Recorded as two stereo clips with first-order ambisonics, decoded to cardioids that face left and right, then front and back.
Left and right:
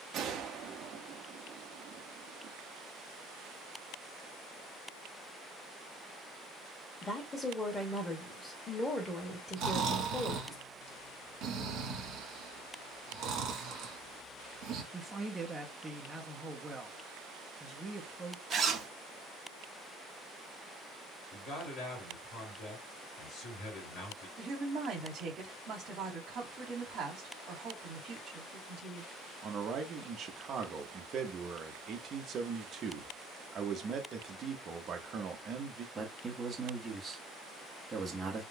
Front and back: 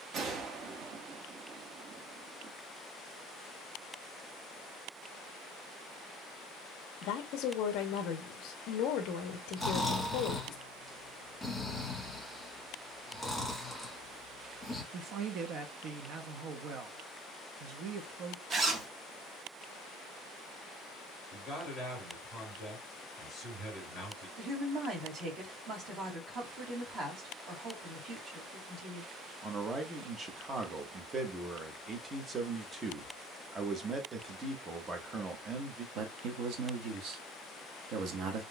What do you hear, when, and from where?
0.1 s a gunshot: 135° right, 0.7 m
7.0 s a woman speaking: 20° left, 0.8 m
9.6 s snoring: 85° right, 1.2 m
14.9 s a man speaking: 170° right, 0.7 m
18.5 s a zipper: 140° right, 0.9 m
21.3 s a man speaking: 85° left, 2 m
24.4 s a woman speaking: 150° right, 1.8 m
29.4 s a man speaking: 125° right, 0.7 m
36.0 s a man speaking: 165° right, 1.0 m